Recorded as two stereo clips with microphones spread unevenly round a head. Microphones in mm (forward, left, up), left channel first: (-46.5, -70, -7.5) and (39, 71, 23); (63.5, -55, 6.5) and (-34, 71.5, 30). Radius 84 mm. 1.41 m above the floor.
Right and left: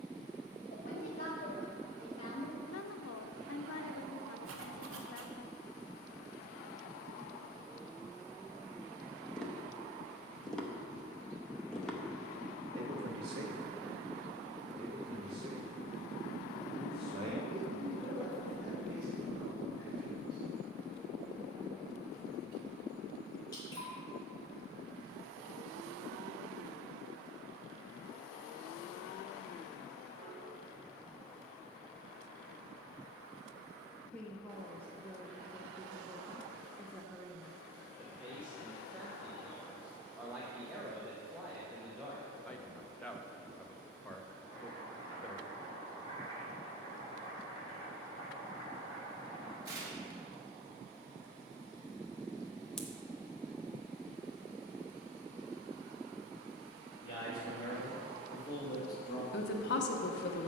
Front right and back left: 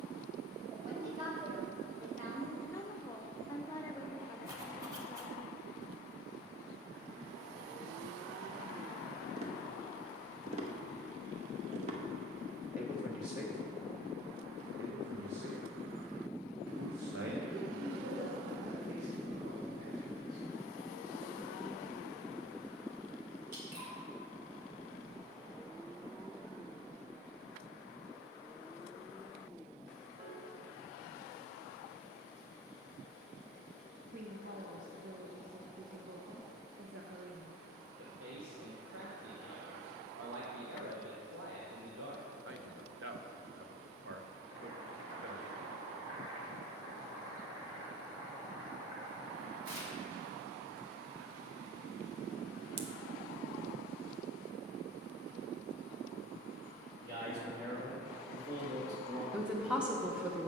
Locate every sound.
0.7 s a woman speaking: 160° right, 2.5 m; by 2.6 s 170° left, 1.9 m
2.7 s a woman speaking: 125° right, 0.7 m
4.5 s a zipper: 60° left, 1.1 m
9.4 s tapping: 145° left, 0.8 m
12.7 s a man speaking: 55° left, 1.2 m
14.8 s a man speaking: 115° left, 1.0 m
17.5 s a man speaking: 145° left, 2 m
23.5 s dripping: 170° left, 2.5 m
30.2 s a piano: 85° left, 2 m
34.1 s a woman speaking: 155° left, 0.7 m
38.0 s a man speaking: 140° left, 1.0 m
42.5 s a man speaking: 150° left, 0.9 m
44.5 s chopping: 170° left, 3 m
49.6 s tearing paper: 130° left, 2.0 m
52.8 s a pop: 150° left, 0.8 m
57.0 s a man speaking: 170° left, 2.5 m
59.3 s a woman speaking: 150° right, 0.8 m